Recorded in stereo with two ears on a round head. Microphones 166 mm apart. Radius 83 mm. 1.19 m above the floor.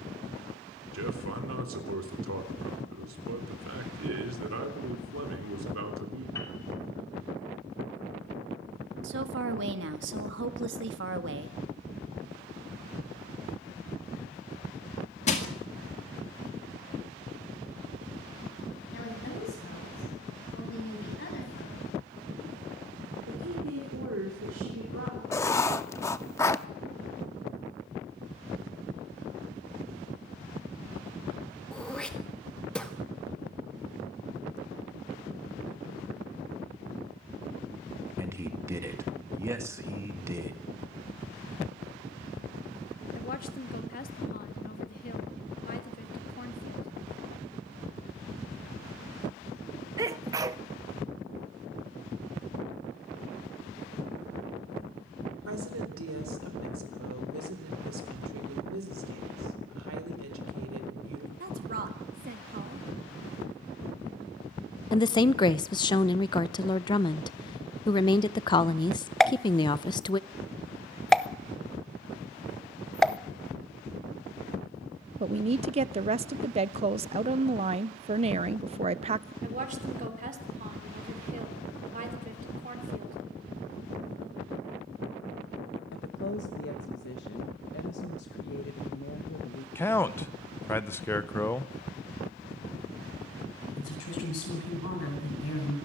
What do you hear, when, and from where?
0.9 s a man speaking: 80° right, 3.5 m
6.3 s a piano: 20° left (ahead or behind), 3.5 m
9.0 s a woman speaking: 70° right (ahead or behind), 1.7 m
15.3 s crushing: 35° left (ahead or behind), 1.9 m
18.9 s a woman speaking: 60° left (ahead or behind), 9.5 m
23.3 s a woman speaking: 75° right (ahead or behind), 4 m
25.3 s writing: 15° left (ahead or behind), 0.7 m
31.7 s throat clearing: 5° left (ahead or behind), 1.5 m
38.2 s a man speaking: 15° right (ahead or behind), 2 m
43.1 s a woman speaking: 50° left (ahead or behind), 1.9 m
50.0 s a sneeze: 20° right (ahead or behind), 0.6 m
55.5 s a woman speaking: 90° right, 4 m
61.4 s a woman speaking: 50° right (ahead or behind), 1.5 m
64.9 s a woman speaking: 25° left (ahead or behind), 0.5 m
69.2 s a pop: 5° left (ahead or behind), 0.5 m
75.2 s a woman speaking: 35° right (ahead or behind), 0.5 m
79.4 s a woman speaking: 45° right (ahead or behind), 3 m
85.9 s a woman speaking: 65° left (ahead or behind), 1.1 m
89.8 s a man speaking: 15° left (ahead or behind), 0.8 m
93.8 s a woman speaking: 85° left, 8.5 m